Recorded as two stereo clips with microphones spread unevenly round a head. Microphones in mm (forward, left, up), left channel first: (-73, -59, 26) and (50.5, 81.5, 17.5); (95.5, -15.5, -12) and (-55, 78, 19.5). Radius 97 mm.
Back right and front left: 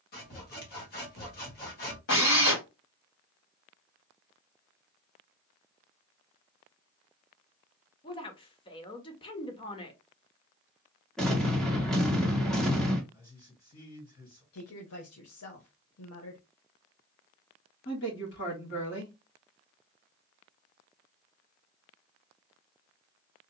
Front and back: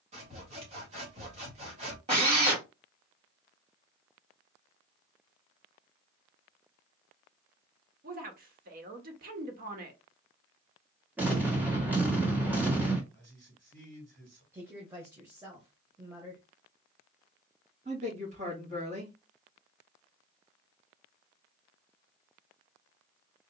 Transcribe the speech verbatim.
Without fail, depend upon it. As he succeeds, his... Take your advice to yourself, he muttered. I beg your pardon, Burley.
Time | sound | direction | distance
0.1 | sawing | 165° right | 1.7 m
2.1 | a drill | 155° right | 2.5 m
8.0 | a woman speaking | 170° left | 0.9 m
11.2 | an explosion | 155° left | 1.0 m
13.1 | a man speaking | 150° right | 3 m
14.5 | a woman speaking | 135° right | 0.8 m
17.9 | a man speaking | 160° right | 2 m